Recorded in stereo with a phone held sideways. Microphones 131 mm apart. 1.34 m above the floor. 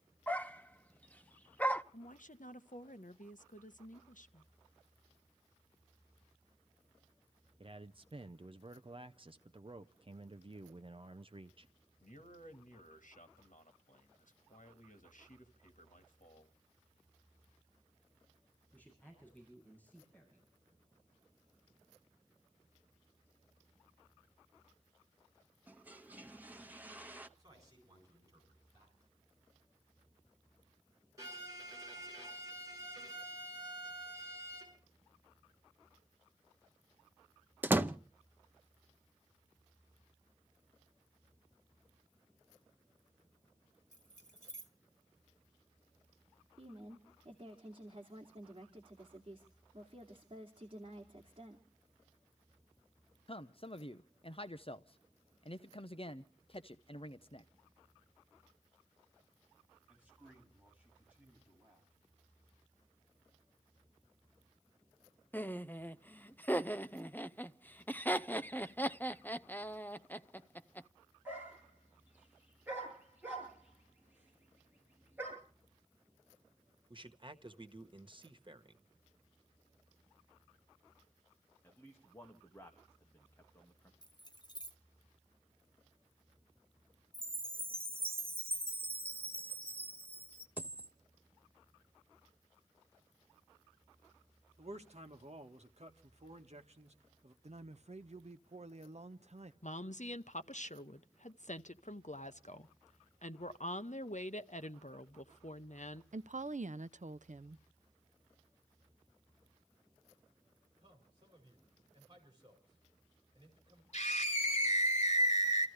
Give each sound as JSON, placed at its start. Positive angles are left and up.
{"t": 0.3, "sound": "a dog barking", "side_deg": 10, "distance_m": 0.7}
{"t": 1.9, "sound": "a woman speaking", "side_deg": 85, "distance_m": 0.8}
{"t": 7.6, "sound": "a man speaking", "side_deg": -45, "distance_m": 0.5}
{"t": 12.0, "sound": "a man speaking", "side_deg": 80, "distance_m": 1.6}
{"t": 18.7, "sound": "a man speaking", "side_deg": 10, "distance_m": 8.0}
{"t": 25.7, "sound": "a toilet flushing", "side_deg": -15, "distance_m": 0.8}
{"t": 27.4, "sound": "a man speaking", "side_deg": -30, "distance_m": 9.5}
{"t": 31.2, "sound": "a violin", "side_deg": -30, "distance_m": 8.5}
{"t": 37.6, "sound": "a door slam", "side_deg": -15, "distance_m": 0.7}
{"t": 43.9, "sound": "keys jangling", "side_deg": 70, "distance_m": 1.3}
{"t": 46.6, "sound": "a woman speaking", "side_deg": -40, "distance_m": 2.5}
{"t": 53.3, "sound": "a man speaking", "side_deg": 45, "distance_m": 0.5}
{"t": 59.9, "sound": "a man speaking", "side_deg": -10, "distance_m": 7.5}
{"t": 65.3, "sound": "laughter", "side_deg": 15, "distance_m": 0.7}
{"t": 71.2, "sound": "a dog barking", "side_deg": -15, "distance_m": 7.5}
{"t": 76.9, "sound": "a man speaking", "side_deg": -40, "distance_m": 1.2}
{"t": 81.6, "sound": "a man speaking", "side_deg": 20, "distance_m": 2.0}
{"t": 84.0, "sound": "keys jangling", "side_deg": 35, "distance_m": 0.8}
{"t": 87.1, "sound": "a chime", "side_deg": -15, "distance_m": 1.2}
{"t": 90.6, "sound": "a dropped coin", "side_deg": -15, "distance_m": 1.4}
{"t": 94.6, "sound": "a man speaking", "side_deg": -55, "distance_m": 1.6}
{"t": 97.4, "sound": "a man speaking", "side_deg": -60, "distance_m": 0.6}
{"t": 99.6, "sound": "a woman speaking", "side_deg": 65, "distance_m": 0.7}
{"t": 106.1, "sound": "a woman speaking", "side_deg": -70, "distance_m": 0.6}
{"t": 110.8, "sound": "a man speaking", "side_deg": -35, "distance_m": 5.5}
{"t": 113.9, "sound": "a scream", "side_deg": 55, "distance_m": 4.5}